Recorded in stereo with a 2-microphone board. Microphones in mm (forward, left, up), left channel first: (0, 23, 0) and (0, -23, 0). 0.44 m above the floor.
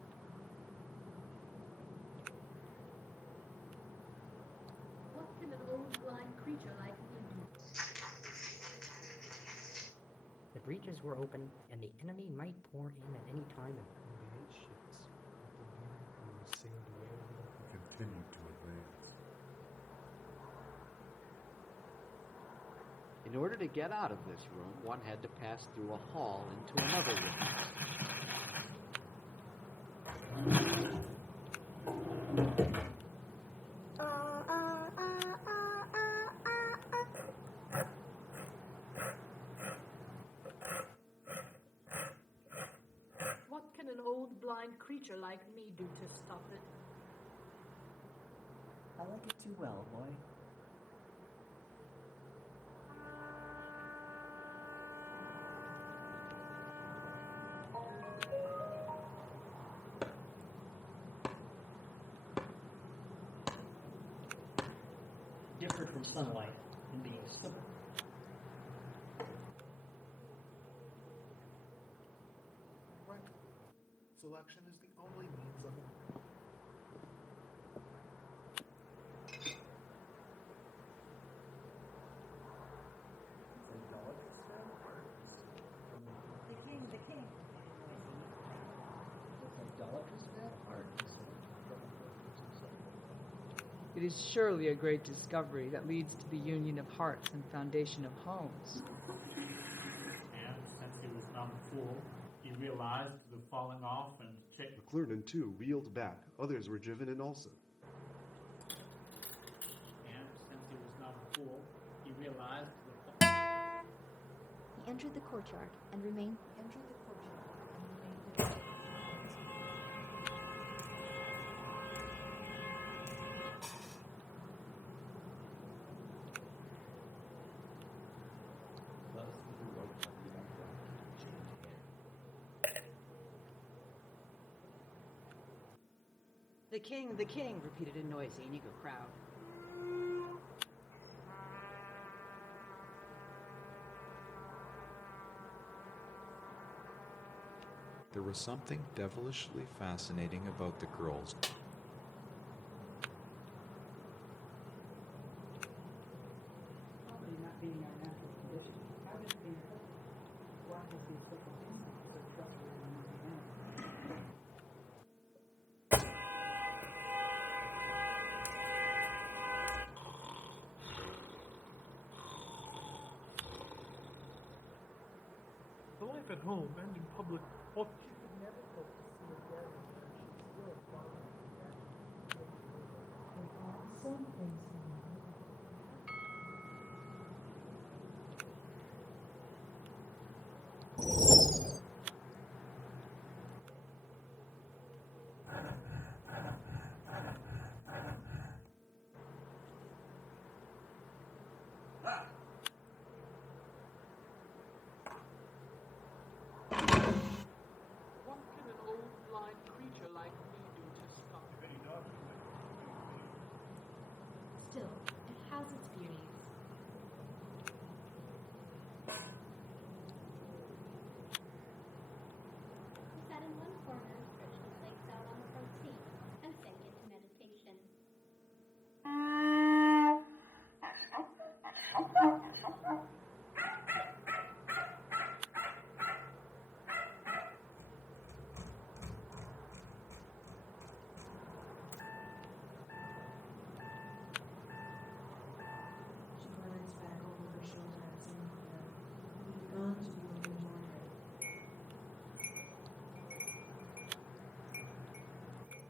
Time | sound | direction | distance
5.1 | a woman speaking | 30° right (ahead or behind) | 5.5 m
7.6 | scissors | 15° left (ahead or behind) | 6 m
10.5 | a man speaking | 35° left (ahead or behind) | 1.2 m
14.0 | a man speaking | 15° right (ahead or behind) | 1.3 m
17.6 | a man speaking | 50° right (ahead or behind) | 1.5 m
23.2 | a man speaking | 20° right (ahead or behind) | 0.7 m
26.8 | crumpling | 35° right (ahead or behind) | 3 m
30.1 | a drawer | 40° right (ahead or behind) | 5 m
34.0 | singing | 60° left (ahead or behind) | 0.9 m
37.1 | sawing | 50° right (ahead or behind) | 1.2 m
43.5 | a woman speaking | 40° left (ahead or behind) | 1.6 m
49.0 | a man speaking | 70° right (ahead or behind) | 2 m
52.9 | a trumpet | 65° right (ahead or behind) | 3.5 m
57.7 | a ringtone | 55° right (ahead or behind) | 5.5 m
60.0 | chopping | 15° right (ahead or behind) | 1.9 m
65.5 | a man speaking | 25° right (ahead or behind) | 8 m
69.2 | hammering | 75° left (ahead or behind) | 3.5 m
73.1 | a man speaking | 45° left (ahead or behind) | 1.9 m
76.1 | footsteps | 15° left (ahead or behind) | 0.7 m
79.3 | a clink | 15° right (ahead or behind) | 1.1 m
83.5 | a man speaking | 75° left (ahead or behind) | 5 m
86.5 | a woman speaking | 70° left (ahead or behind) | 8 m
89.4 | a man speaking | 20° right (ahead or behind) | 6.5 m
94.0 | a woman speaking | 20° left (ahead or behind) | 0.7 m
98.7 | a toilet flushing | 60° right (ahead or behind) | 1.5 m
100.3 | a man speaking | 50° left (ahead or behind) | 4.5 m
104.8 | a man speaking | 25° left (ahead or behind) | 0.9 m
108.6 | a dropped coin | 35° left (ahead or behind) | 1.9 m
110.0 | a man speaking | 30° left (ahead or behind) | 6.5 m
113.2 | a guitar | centre (ahead or behind) | 0.5 m
114.8 | a woman speaking | 10° right (ahead or behind) | 0.9 m
116.5 | a woman speaking | 10° right (ahead or behind) | 2.5 m
118.4 | an alarm | 70° left (ahead or behind) | 7 m
123.6 | dishes clattering | 5° right (ahead or behind) | 7 m
129.1 | a man speaking | 35° left (ahead or behind) | 8.5 m
132.6 | a dropped coin | 45° right (ahead or behind) | 0.5 m
136.7 | a woman speaking | 25° left (ahead or behind) | 1.0 m
139.4 | a shout | 80° left | 10 m
141.3 | a trumpet | 75° left (ahead or behind) | 3.5 m
148.1 | a man speaking | 10° left (ahead or behind) | 0.8 m
151.4 | a snare drum | 5° left (ahead or behind) | 0.8 m
157.0 | a man speaking | 50° left (ahead or behind) | 9.5 m
163.5 | a drawer | 80° left | 5 m
165.9 | an alarm | 50° right (ahead or behind) | 2.0 m
170.0 | snoring | 40° left (ahead or behind) | 1.5 m
176.0 | a man speaking | 40° left (ahead or behind) | 1.2 m
178.0 | a woman speaking | 45° left (ahead or behind) | 1.7 m
183.3 | a woman speaking | 35° left (ahead or behind) | 2.5 m
186.1 | a bell | 20° right (ahead or behind) | 3 m
191.0 | a whoosh | 20° right (ahead or behind) | 0.5 m
195.5 | breathing | 70° right (ahead or behind) | 2.5 m
202.0 | a shout | 75° right (ahead or behind) | 3 m
205.1 | a clap | 80° left | 7 m
206.7 | a thud | 20° left (ahead or behind) | 0.6 m
208.2 | a woman speaking | 45° left (ahead or behind) | 1.7 m
211.5 | a man speaking | 65° left (ahead or behind) | 3 m
214.6 | a woman speaking | 20° left (ahead or behind) | 3.5 m
219.1 | a snare drum | 55° right (ahead or behind) | 1.0 m
223.2 | a woman speaking | 25° left (ahead or behind) | 9.5 m
229.1 | a shout | 45° right (ahead or behind) | 2.5 m
233.6 | a dog barking | 60° right (ahead or behind) | 2.5 m
237.7 | a rattle | 75° right (ahead or behind) | 4.5 m
241.9 | a chime | 70° left (ahead or behind) | 3.5 m
246.4 | a woman speaking | 25° left (ahead or behind) | 6.5 m
251.4 | a bell | 65° right (ahead or behind) | 1.6 m